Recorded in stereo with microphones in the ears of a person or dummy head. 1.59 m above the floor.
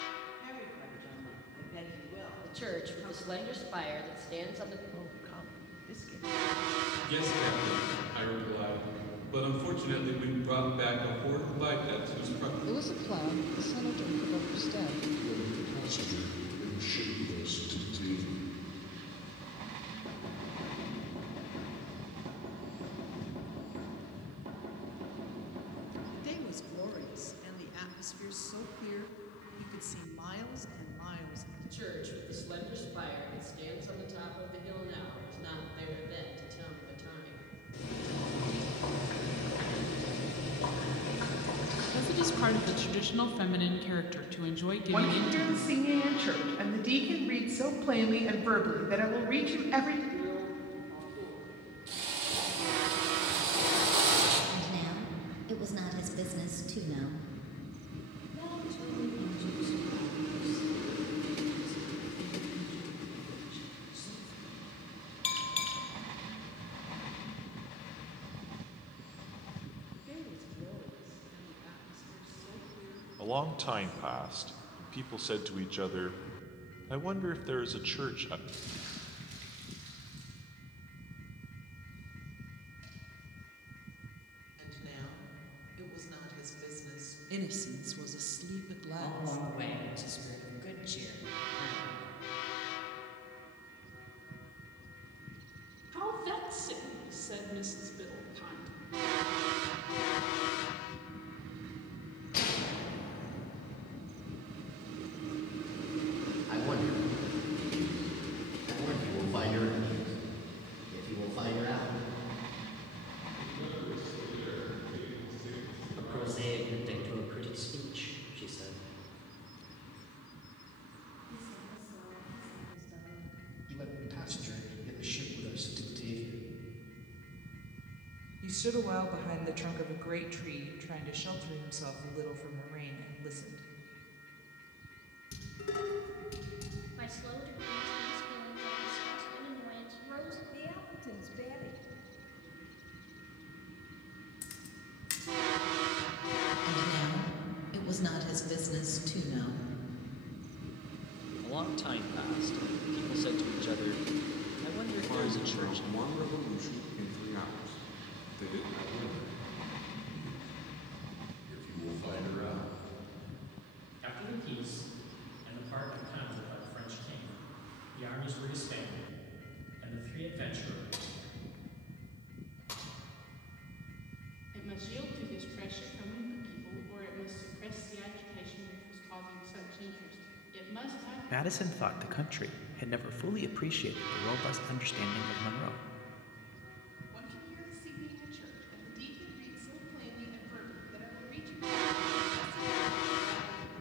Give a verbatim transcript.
Harry, cried John, I beg you will. The church, with the slender spire that stands on the... Oh, come. This gets... Yes, Captain, I replied. But unfortunately, we brought back a horde of bipeds whose preference... It was a plan the senator could understand. When the passenger in the ship with us to the team. So clear, you could see miles and miles. The church with the slender spire that stands on the top of the hill now was not there then to tell me the time. Because it is part of the traditional feminine character to enjoy giving in. One hears singing in church, and the deacon reads so plainly and verbally that it will reach you every... And now, it was not his business to know. A long time passed, and people said to each other, I wonder if there is a church up. And now, it was not his business. Innocence was asleep at last. All along the way, it's a spirit of good cheer. How vexing, said Missus Biddle kindly. He stood a while behind the trunk of a great tree, trying to shelter himself a little from the rain, and listened. My slow degrees, these feelings of disgust and annoyance rose. The Appleton's batty. And now, it was not his business to know. A long time passed. People said to each other, I wonder if there is a church. One revolution in three hours. They didn't have women. If you will find her out. After the peace and the part conquered by the French king, the armies were disbanded, and the three adventurers. It must yield to his pressure from the people, or it must suppress the agitation which was causing such interest. It must have. Madison thought the country had never fully appreciated the robust understanding of Monroe.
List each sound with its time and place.
0.4 s a woman speaking: 10° left (ahead or behind), 2 m
2.4 s a woman speaking: 5° right (ahead or behind), 1.5 m
4.9 s a woman speaking: 10° left (ahead or behind), 1.2 m
7.0 s a man speaking: 75° right (ahead or behind), 2.5 m
12.7 s a woman speaking: 15° left (ahead or behind), 0.8 m
15.2 s a man speaking: 25° left (ahead or behind), 4 m
20.1 s knocking: 45° right (ahead or behind), 3 m
26.1 s a woman speaking: 70° left (ahead or behind), 1.1 m
31.6 s a woman speaking: 80° right, 2.5 m
37.7 s boiling: 75° left (ahead or behind), 3 m
41.8 s a woman speaking: 70° left (ahead or behind), 1.0 m
44.9 s a woman speaking: 10° right (ahead or behind), 1.7 m
50.1 s a drill: 35° right (ahead or behind), 1.6 m
54.5 s a woman speaking: 70° right (ahead or behind), 0.9 m
58.3 s a woman speaking: 30° left (ahead or behind), 2.5 m
65.2 s a bell: 30° left (ahead or behind), 0.7 m
69.9 s a woman speaking: 10° right (ahead or behind), 1.2 m
73.2 s a man speaking: 10° right (ahead or behind), 0.6 m
78.5 s crumpling: 45° right (ahead or behind), 4 m
84.6 s a woman speaking: 75° right (ahead or behind), 2.5 m
87.3 s a woman speaking: 70° right (ahead or behind), 1.2 m
89.0 s a man speaking: 45° left (ahead or behind), 2.5 m
95.9 s a woman speaking: 30° right (ahead or behind), 2.5 m
102.3 s a gunshot: 40° left (ahead or behind), 1.2 m
106.5 s a man speaking: 5° left (ahead or behind), 3.5 m
108.7 s a man speaking: 30° right (ahead or behind), 2.5 m
113.4 s a man speaking: 70° right (ahead or behind), 5.5 m
116.0 s a man speaking: 5° right (ahead or behind), 3.5 m
121.3 s a woman speaking: 40° right (ahead or behind), 2.5 m
123.7 s a man speaking: 10° right (ahead or behind), 4.5 m
128.4 s a woman speaking: 50° right (ahead or behind), 1.2 m
135.3 s dishes clattering: 55° left (ahead or behind), 3 m
137.0 s a woman speaking: 70° right (ahead or behind), 2 m
140.5 s a woman speaking: 40° left (ahead or behind), 1.5 m
144.4 s a camera shutter: 45° left (ahead or behind), 1.1 m
146.7 s a woman speaking: 60° left (ahead or behind), 1.4 m
151.4 s a man speaking: 20° left (ahead or behind), 0.7 m
154.9 s a man speaking: 60° left (ahead or behind), 1.7 m
158.7 s a man speaking: 70° right (ahead or behind), 4.5 m
164.0 s a man speaking: 60° right (ahead or behind), 4 m
170.9 s a drawer: 10° left (ahead or behind), 4.5 m
174.5 s a woman speaking: 5° left (ahead or behind), 2.5 m
181.3 s a man speaking: 40° left (ahead or behind), 0.6 m
187.1 s a woman speaking: 40° right (ahead or behind), 3.5 m